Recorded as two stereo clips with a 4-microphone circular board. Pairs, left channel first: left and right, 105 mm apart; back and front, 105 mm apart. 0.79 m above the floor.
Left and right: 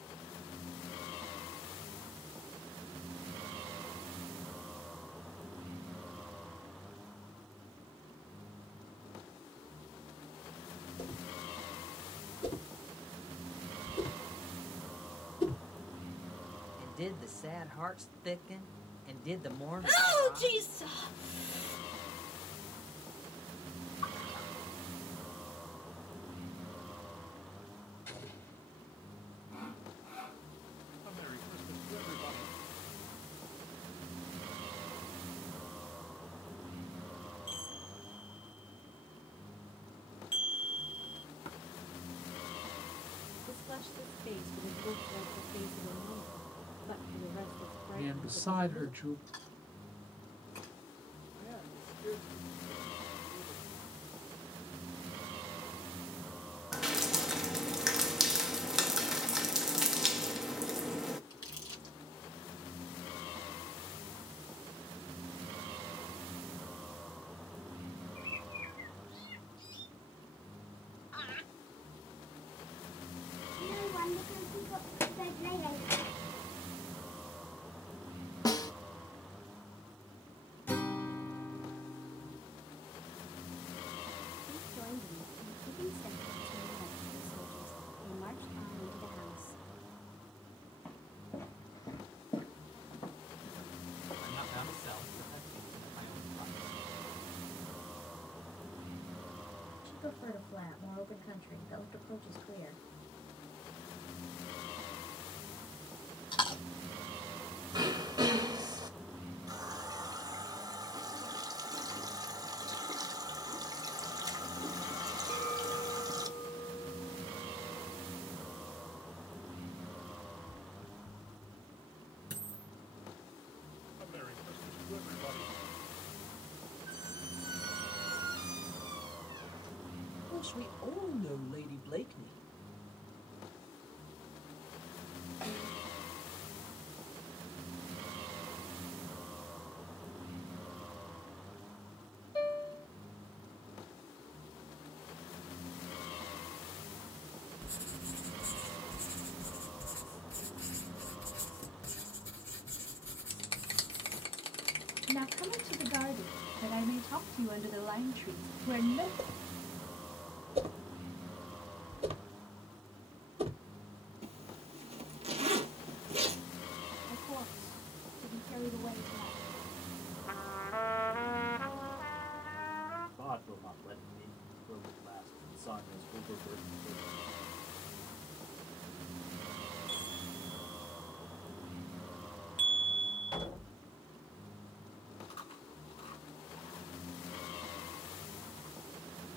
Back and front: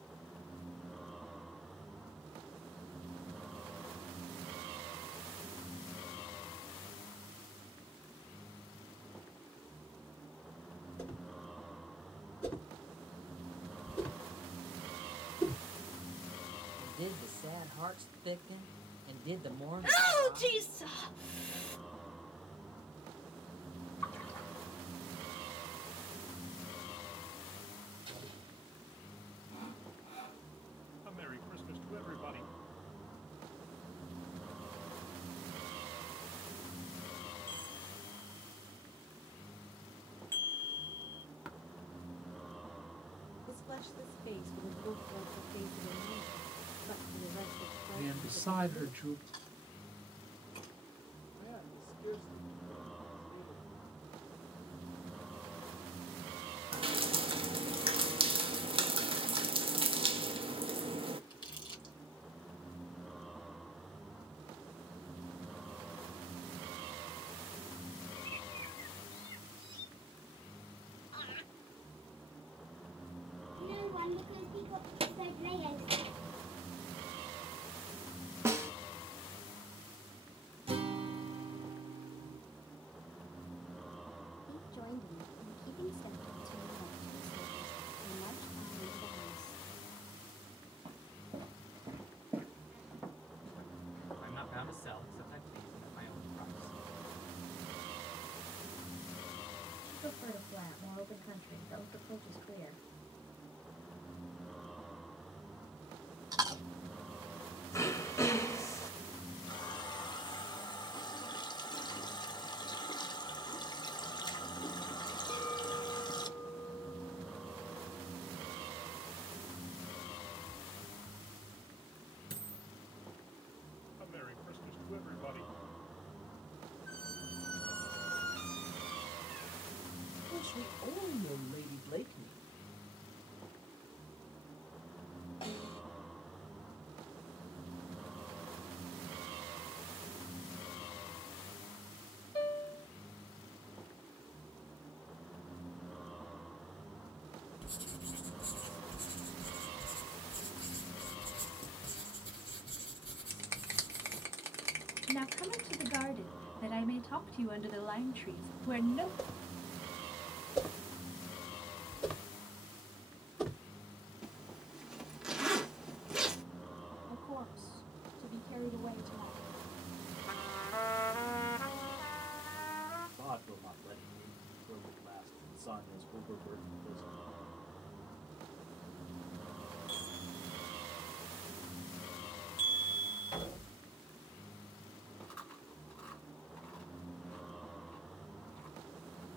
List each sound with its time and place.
11.0 s a whoosh: 105° left, 2.5 m
16.8 s a man speaking: 10° right, 0.7 m
19.8 s a shout: 105° left, 1.9 m
24.0 s a splash: 115° left, 3 m
28.1 s an explosion: 25° left, 1.0 m
29.5 s sawing: 160° left, 1.3 m
31.1 s a man speaking: 70° left, 0.8 m
37.5 s a chime: 120° left, 1.7 m
41.5 s tapping: 80° left, 1.0 m
43.5 s a woman speaking: 125° left, 1.9 m
47.9 s a woman speaking: 50° right, 0.8 m
49.3 s chewing: 140° left, 2.5 m
51.3 s a woman speaking: 145° left, 2.5 m
56.7 s dripping: 5° right, 0.7 m
61.3 s crumpling: 140° left, 2.5 m
68.2 s a bird: 125° left, 2.5 m
71.1 s laughter: 155° left, 1.6 m
73.5 s a child speaking: 25° left, 0.6 m
78.5 s a snare drum: 55° left, 0.6 m
80.7 s a guitar: 15° left, 0.8 m
84.5 s a woman speaking: 155° left, 0.7 m
90.8 s footsteps: 10° left, 1.3 m; by 95.2 s 115° left, 2.5 m
94.2 s a man speaking: 115° left, 3 m
99.8 s a woman speaking: 115° left, 2.5 m
106.3 s chewing: 55° left, 0.8 m
107.7 s throat clearing: 125° right, 0.7 m
109.5 s a running tap: 140° right, 0.5 m
115.3 s a clink: 140° left, 1.0 m
120.5 s footsteps: 85° left, 1.4 m; by 121.6 s 100° left, 1.8 m
122.3 s a dropped coin: 140° left, 3 m
124.0 s a man speaking: 110° left, 2.0 m
126.9 s a squeak: 100° right, 0.8 m
130.3 s a woman speaking: 135° left, 1.8 m
135.4 s a snare drum: 160° left, 1.1 m
142.3 s a piano: 135° left, 2.5 m
147.6 s writing: 150° left, 1.9 m
153.3 s a finger snap: 65° left, 0.8 m
155.1 s a woman speaking: 115° right, 1.1 m
159.2 s a whoosh: 95° right, 0.8 m
164.2 s a zipper: 85° right, 0.5 m
167.1 s a woman speaking: 30° left, 1.3 m
170.2 s a trumpet: 140° left, 0.5 m
173.2 s a man speaking: 35° left, 1.0 m
179.9 s a chime: 135° left, 2.0 m
183.3 s a door slam: 130° left, 2.5 m
185.2 s chewing: 105° left, 2 m